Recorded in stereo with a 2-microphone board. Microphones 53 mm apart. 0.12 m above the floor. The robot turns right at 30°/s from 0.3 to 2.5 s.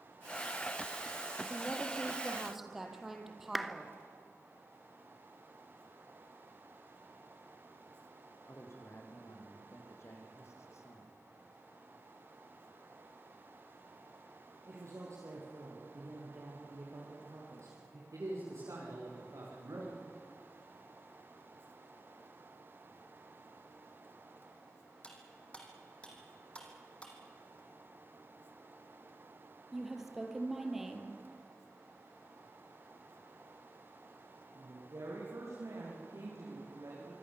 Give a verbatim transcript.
He never came to the house without trying to paw her. Others were having on and think that Jack misses the sun. It results, therefore, in them down to the abundant harvest. It is the style of the prophet Merlin. You have spoken my name. The very first man he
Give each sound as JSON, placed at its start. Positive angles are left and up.
{"t": 1.5, "sound": "a woman speaking", "azimuth_deg": 155, "distance_m": 3.0}
{"t": 3.5, "sound": "a clap", "side_deg": 0, "distance_m": 0.9}
{"t": 8.5, "sound": "a man speaking", "side_deg": 60, "distance_m": 5.0}
{"t": 14.7, "sound": "a woman speaking", "side_deg": -60, "distance_m": 4.5}
{"t": 18.1, "sound": "a man speaking", "side_deg": -75, "distance_m": 10.0}
{"t": 25.0, "sound": "cutlery clinking", "side_deg": 20, "distance_m": 3.5}
{"t": 29.7, "sound": "a woman speaking", "side_deg": -5, "distance_m": 3.5}
{"t": 34.5, "sound": "a woman speaking", "side_deg": -70, "distance_m": 7.5}